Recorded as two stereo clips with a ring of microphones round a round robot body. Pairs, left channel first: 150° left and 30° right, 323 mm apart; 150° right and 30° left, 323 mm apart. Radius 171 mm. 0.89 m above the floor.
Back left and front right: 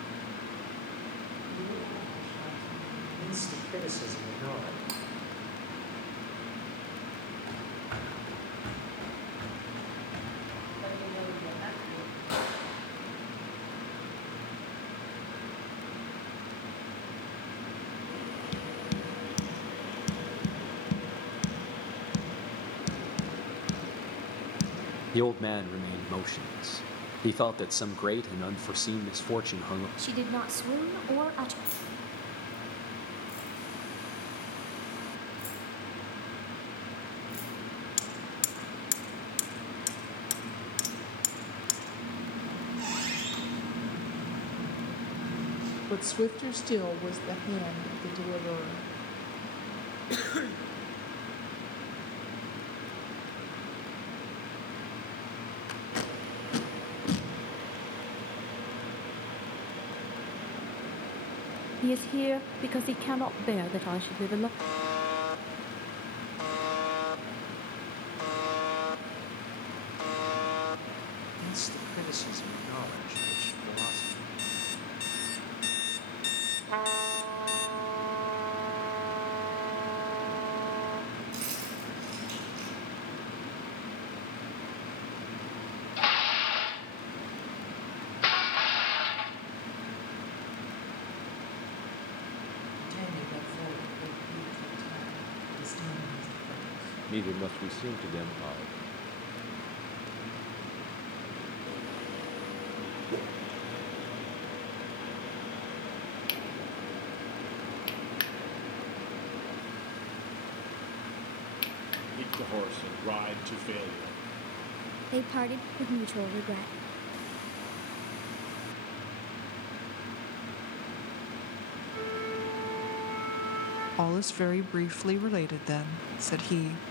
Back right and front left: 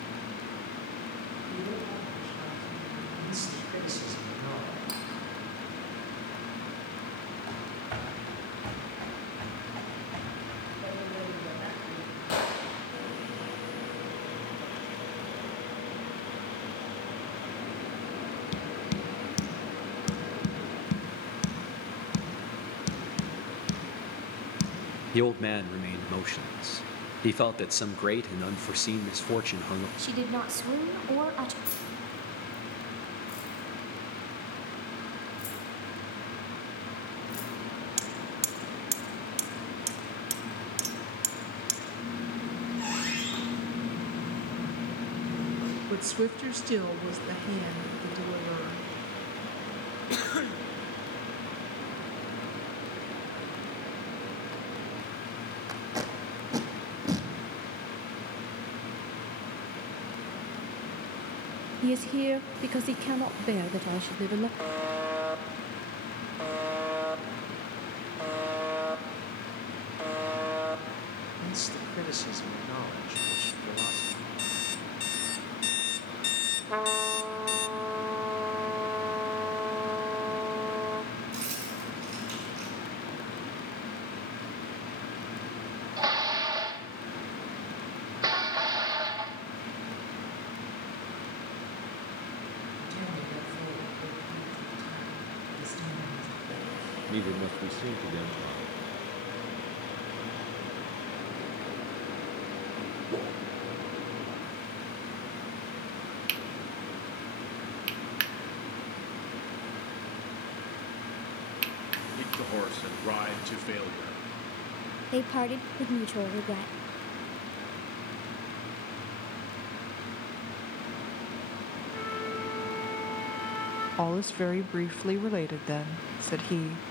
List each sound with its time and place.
1.5 s a woman speaking: 60° right, 10 m
3.2 s a man speaking: 55° left, 4.5 m
4.9 s cutlery clinking: 45° right, 4.5 m
7.5 s running footsteps: 5° left, 5.5 m; by 10.7 s 30° left, 9 m
10.8 s a woman speaking: 35° right, 7.5 m
12.3 s a gunshot: 170° right, 7.5 m
18.5 s tapping: straight behind, 1.7 m
25.1 s a man speaking: 145° right, 0.9 m
30.0 s a woman speaking: straight ahead, 1.8 m
31.6 s keys jangling: 135° right, 7 m
38.0 s hammering: 100° left, 1.1 m
42.0 s a squeak: 65° right, 5.5 m
45.9 s a woman speaking: 75° left, 1.2 m
50.1 s a cough: 160° right, 1.6 m
55.7 s tape being pulled: 110° left, 1.9 m
61.8 s a woman speaking: 70° left, 0.9 m
64.6 s a buzzer: 115° left, 1.0 m
71.4 s a man speaking: 170° left, 1.6 m
73.2 s an alarm clock: 175° left, 0.8 m
76.7 s a trumpet: 55° right, 1.5 m
81.3 s keys jangling: 10° right, 7.5 m
86.0 s dishes clattering: 110° left, 0.8 m
92.8 s a woman speaking: 85° left, 5 m
97.1 s a man speaking: 65° left, 0.5 m
103.1 s a whoosh: 20° right, 0.6 m
106.3 s cutlery clinking: 75° left, 1.0 m
112.2 s a man speaking: 95° right, 1.5 m
115.1 s a woman speaking: 85° right, 0.6 m
121.9 s a flute: 65° right, 5.5 m
124.0 s a woman speaking: 125° left, 0.6 m